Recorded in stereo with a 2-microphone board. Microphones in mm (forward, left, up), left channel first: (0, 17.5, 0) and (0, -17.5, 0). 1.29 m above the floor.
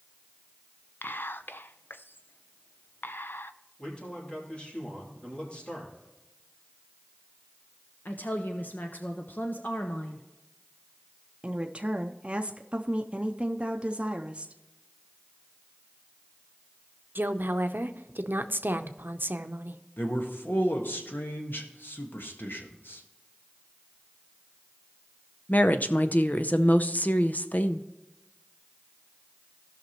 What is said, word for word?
Algex. Wait till I've got this shoe on, and let's start. I tell you, Miss Maxwell, the plums are mine. In return, ask of me anything thou desirest. Job, however, did not stand upon ceremony. They were full of strange superstitions. Marriage, my dear, is a most serious thing.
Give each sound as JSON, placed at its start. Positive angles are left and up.
{"t": 1.0, "sound": "whispering", "side_deg": 75, "distance_m": 0.5}
{"t": 3.8, "sound": "a man speaking", "side_deg": 35, "distance_m": 3.0}
{"t": 8.1, "sound": "a woman speaking", "side_deg": 55, "distance_m": 0.8}
{"t": 11.4, "sound": "a woman speaking", "side_deg": -35, "distance_m": 0.6}
{"t": 17.1, "sound": "a woman speaking", "side_deg": -75, "distance_m": 0.6}
{"t": 20.0, "sound": "a man speaking", "side_deg": 85, "distance_m": 1.5}
{"t": 25.5, "sound": "a woman speaking", "side_deg": 55, "distance_m": 0.6}